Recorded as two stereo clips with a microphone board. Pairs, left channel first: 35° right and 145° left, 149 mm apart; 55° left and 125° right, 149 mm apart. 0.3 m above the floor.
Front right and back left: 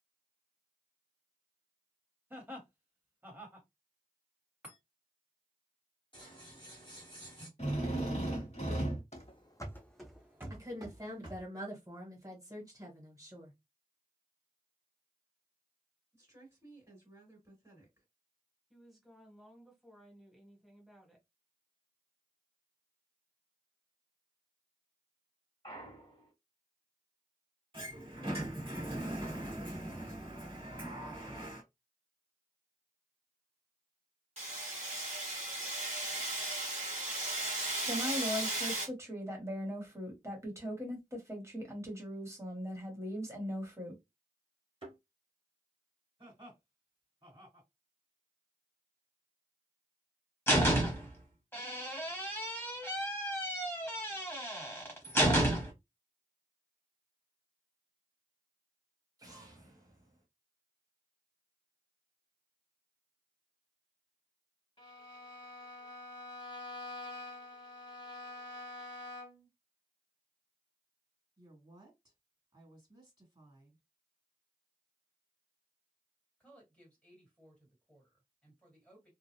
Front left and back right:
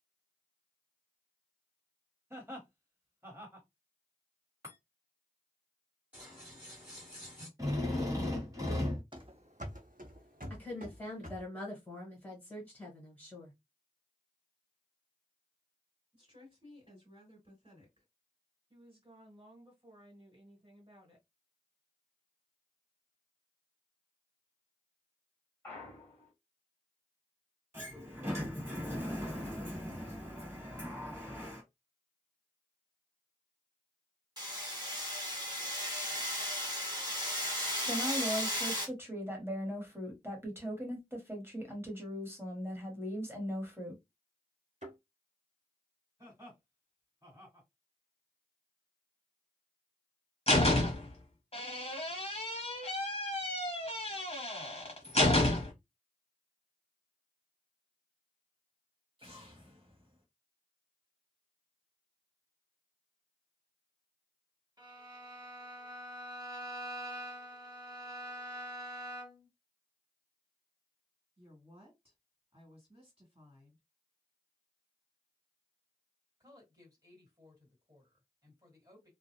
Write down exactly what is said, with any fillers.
Couldn't have found a better mother for him if I'd searched heaven, I'm sure. It strikes me as rather pathetic. He was gone long before I knew anything about it. Then our Lord cursed the tree that bare no fruit, that betokeneth the fig tree unto Jerusalem, that had leaves and no fruit. Your what? I was mystified. Cullet gives eighty-four to the quarter, and for the open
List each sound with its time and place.
2.3 s laughter: 165° right, 1.0 m
4.6 s a chime: 150° right, 1.4 m
6.1 s scissors: 50° right, 1.5 m
7.6 s a drill: 65° right, 1.0 m
9.1 s running footsteps: 70° right, 0.6 m; by 11.5 s 160° right, 1.2 m
10.5 s a woman speaking: 120° left, 1.1 m
16.1 s a woman speaking: 155° right, 2.0 m
18.7 s a woman speaking: 125° right, 1.2 m
25.6 s a clunk: 10° right, 1.7 m
27.7 s a sliding door: 175° left, 2.0 m
34.4 s hammering: 175° left, 1.2 m
37.9 s a woman speaking: 175° right, 1.0 m
44.8 s a thud: 160° right, 1.3 m
46.2 s laughter: straight behind, 2.0 m
50.5 s a door slam: 35° left, 0.9 m
59.2 s an explosion: 160° right, 0.7 m
64.8 s a violin: 70° right, 1.7 m
71.4 s a woman speaking: 165° right, 2.0 m
76.4 s a woman speaking: 105° right, 1.5 m